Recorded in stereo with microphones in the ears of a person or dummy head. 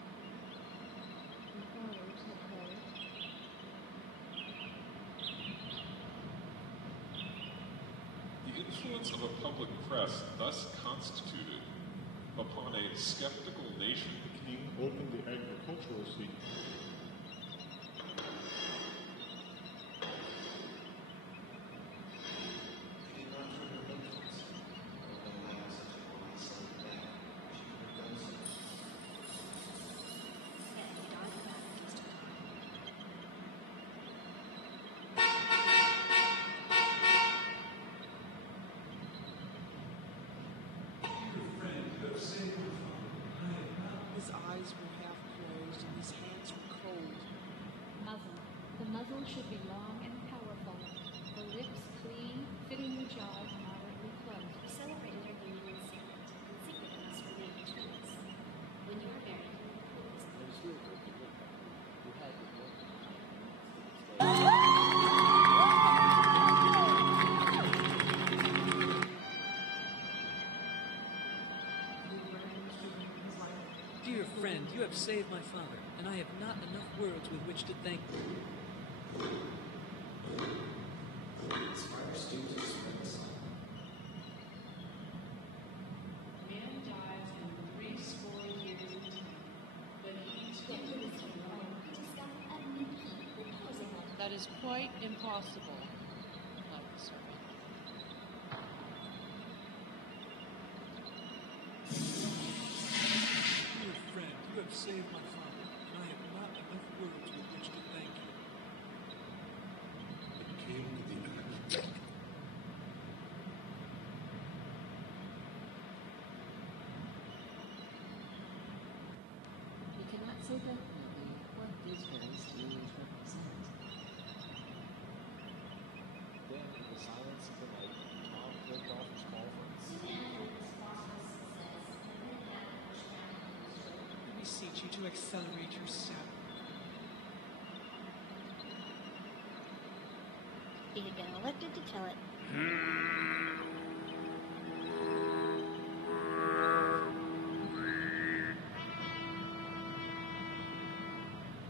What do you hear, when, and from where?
1.5 s a woman speaking: 25° left (ahead or behind), 0.7 m
3.0 s a bird: 45° right (ahead or behind), 2.5 m
8.4 s a man speaking: 25° right (ahead or behind), 3 m
14.2 s a man speaking: 45° left (ahead or behind), 1.4 m
16.4 s dishes clattering: 80° left, 5.5 m
23.1 s a man speaking: 40° left (ahead or behind), 6.5 m
28.4 s keys jangling: 25° left (ahead or behind), 6.5 m
30.8 s a woman speaking: 80° right, 4.5 m
35.1 s a car horn: 30° left (ahead or behind), 3 m
41.2 s a man speaking: 60° left (ahead or behind), 9.5 m
44.1 s a woman speaking: 35° right (ahead or behind), 0.9 m
48.0 s a woman speaking: 5° left (ahead or behind), 1.2 m
54.6 s a woman speaking: 35° right (ahead or behind), 3.5 m
60.3 s a man speaking: 5° right (ahead or behind), 1.3 m
64.2 s a clap: 20° right (ahead or behind), 0.7 m
69.2 s a trumpet: 75° left (ahead or behind), 7.5 m
72.0 s a man speaking: 80° left, 2 m
74.0 s a man speaking: 50° left (ahead or behind), 0.6 m
78.1 s tapping: 90° left, 10 m
81.7 s a man speaking: 85° left, 5.5 m
86.4 s a woman speaking: 50° left (ahead or behind), 5 m
90.7 s a woman speaking: 25° left (ahead or behind), 5 m
94.2 s a woman speaking: 25° right (ahead or behind), 0.6 m
98.5 s an explosion: 15° right (ahead or behind), 0.7 m
101.9 s a toilet flushing: 65° left (ahead or behind), 2 m
103.7 s a man speaking: 45° right (ahead or behind), 1.5 m
110.4 s a man speaking: 55° right (ahead or behind), 4.5 m
111.7 s a splash: 65° left (ahead or behind), 0.6 m
120.0 s a woman speaking: 75° right (ahead or behind), 0.9 m
126.5 s a man speaking: 40° right (ahead or behind), 0.9 m
129.8 s a woman speaking: 35° left (ahead or behind), 9.5 m
134.3 s a woman speaking: 60° left (ahead or behind), 1.6 m
140.9 s a woman speaking: 5° left (ahead or behind), 0.8 m
142.4 s singing: 50° left (ahead or behind), 0.7 m
148.6 s a trumpet: 45° left (ahead or behind), 2 m